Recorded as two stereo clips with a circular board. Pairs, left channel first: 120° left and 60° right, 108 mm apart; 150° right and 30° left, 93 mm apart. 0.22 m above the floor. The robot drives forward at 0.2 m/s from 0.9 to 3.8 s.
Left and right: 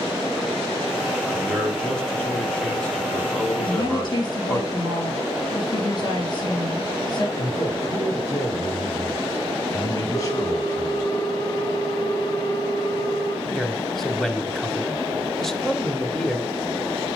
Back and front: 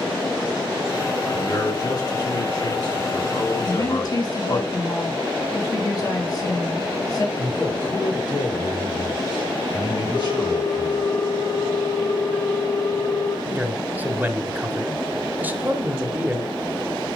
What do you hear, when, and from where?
1.3 s a man speaking: 160° right, 2 m; by 4.6 s 165° right, 2.5 m
3.6 s a woman speaking: 165° left, 4 m
7.4 s a man speaking: 175° left, 4.5 m
10.1 s a ringtone: straight behind, 2.5 m
13.5 s a man speaking: 40° left, 0.9 m